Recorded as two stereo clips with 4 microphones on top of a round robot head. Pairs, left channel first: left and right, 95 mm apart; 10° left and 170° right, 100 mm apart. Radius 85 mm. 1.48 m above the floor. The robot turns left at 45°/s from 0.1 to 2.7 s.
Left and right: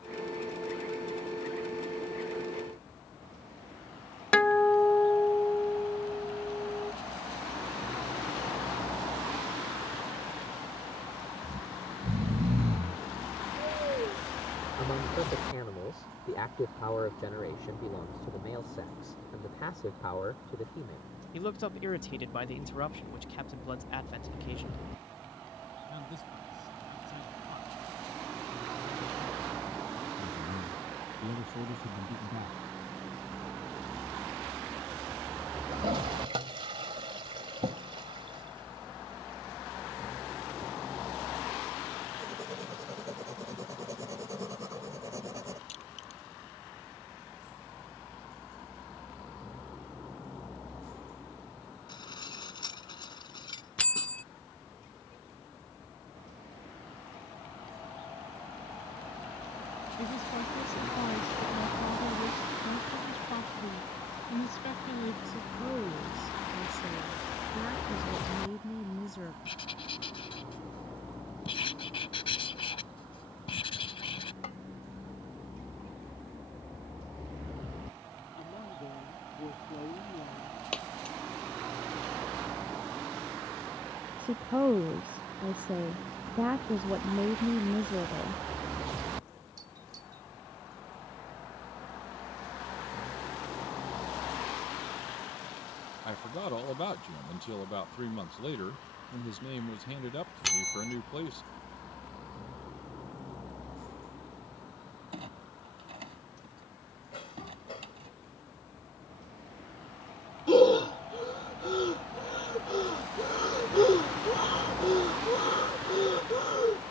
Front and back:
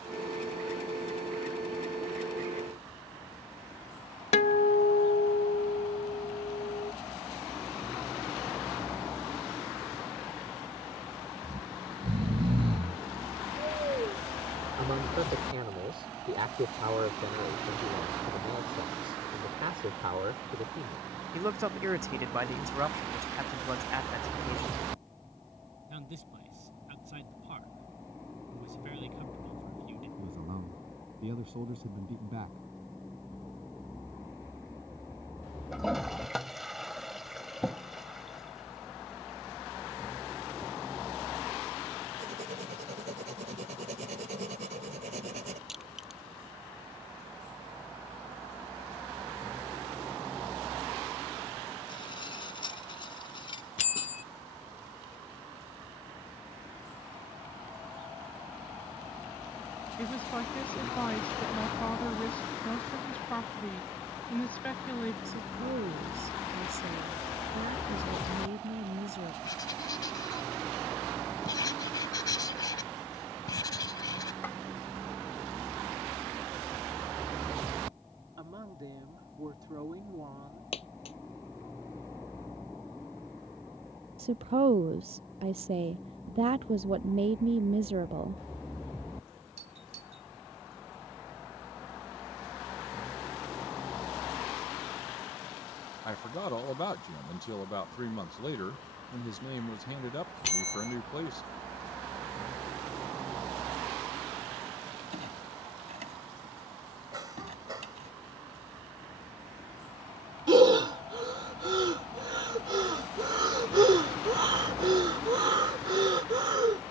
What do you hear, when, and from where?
4.3 s a guitar: 15° left
11.4 s snoring: 120° right
14.8 s a man speaking: 150° left
21.3 s a man speaking: 125° left
25.9 s a man speaking: 150° right
30.2 s a man speaking: 125° right
35.7 s a toilet flushing: 85° right
42.2 s writing: 160° right
45.7 s crushing: 105° left
51.9 s dishes clattering: 50° left
53.8 s a bell: 10° left
60.0 s a woman speaking: 85° left
65.2 s a woman speaking: straight behind
69.5 s writing: 60° left
74.4 s a snare drum: 80° left
78.4 s a woman speaking: 140° left
80.7 s a dropped coin: 15° left
84.2 s a woman speaking: 165° right
89.6 s a doorbell: 145° right
96.0 s a man speaking: 60° left
100.4 s a bell: straight ahead
105.1 s a clunk: 135° right
107.1 s a cough: 135° left
110.5 s breathing: 150° left